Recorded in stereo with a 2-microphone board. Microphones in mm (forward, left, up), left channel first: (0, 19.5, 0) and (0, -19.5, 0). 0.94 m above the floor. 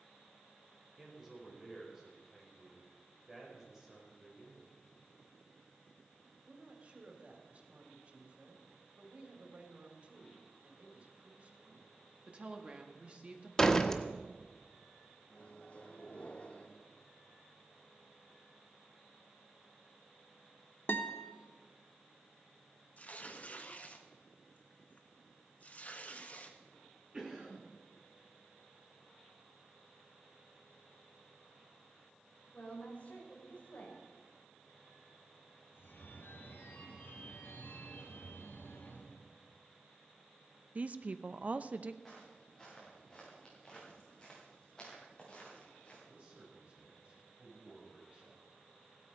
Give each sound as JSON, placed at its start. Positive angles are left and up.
{"t": 1.0, "sound": "a man speaking", "side_deg": -10, "distance_m": 4.5}
{"t": 6.5, "sound": "a woman speaking", "side_deg": -40, "distance_m": 2.5}
{"t": 12.3, "sound": "a woman speaking", "side_deg": -30, "distance_m": 1.7}
{"t": 13.6, "sound": "a door slam", "side_deg": 15, "distance_m": 1.2}
{"t": 15.3, "sound": "a microwave", "side_deg": 35, "distance_m": 2.0}
{"t": 20.9, "sound": "a guitar", "side_deg": 60, "distance_m": 1.1}
{"t": 23.0, "sound": "tearing paper", "side_deg": 40, "distance_m": 1.3}
{"t": 27.1, "sound": "a cough", "side_deg": -20, "distance_m": 8.5}
{"t": 32.5, "sound": "a woman speaking", "side_deg": 40, "distance_m": 5.0}
{"t": 35.7, "sound": "a phone ringing", "side_deg": 80, "distance_m": 4.5}
{"t": 40.8, "sound": "a woman speaking", "side_deg": -40, "distance_m": 0.6}
{"t": 42.0, "sound": "footsteps", "side_deg": 10, "distance_m": 6.5}
{"t": 46.1, "sound": "a man speaking", "side_deg": -35, "distance_m": 5.5}